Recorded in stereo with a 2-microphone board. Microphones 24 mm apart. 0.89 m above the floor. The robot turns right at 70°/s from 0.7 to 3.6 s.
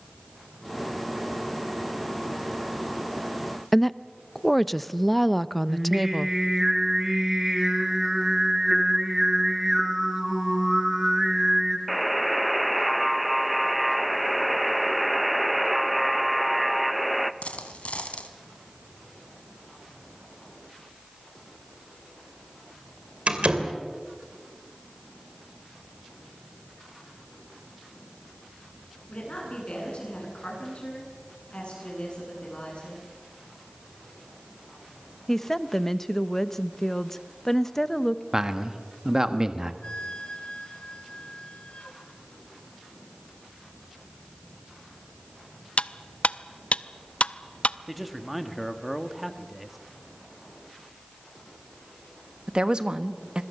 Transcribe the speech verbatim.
And that gorgeous lilac on the table. Would it not be better to have a carpenter? Asked Elizabeth Eliza. He sent them into the woods and fields, but instead of looking... Finally, about midnight. They just reminded her of her old happy days. But there was one,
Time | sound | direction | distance
3.7 | a woman speaking | 5° left (ahead or behind) | 0.5 m
5.7 | singing | 15° right (ahead or behind) | 2.5 m
11.9 | a buzzer | centre (ahead or behind) | 0.7 m
17.4 | a dropped coin | 75° left (ahead or behind) | 2 m
23.3 | a door slam | 65° right (ahead or behind) | 2.5 m
29.1 | a woman speaking | 55° left (ahead or behind) | 10 m
35.3 | a woman speaking | 15° left (ahead or behind) | 0.9 m
38.3 | a man speaking | 30° right (ahead or behind) | 1.2 m
39.8 | a flute | 60° left (ahead or behind) | 2.5 m
45.8 | cutlery clinking | 75° left (ahead or behind) | 0.5 m
47.9 | a man speaking | 5° right (ahead or behind) | 1.4 m
52.5 | a woman speaking | 40° right (ahead or behind) | 1.1 m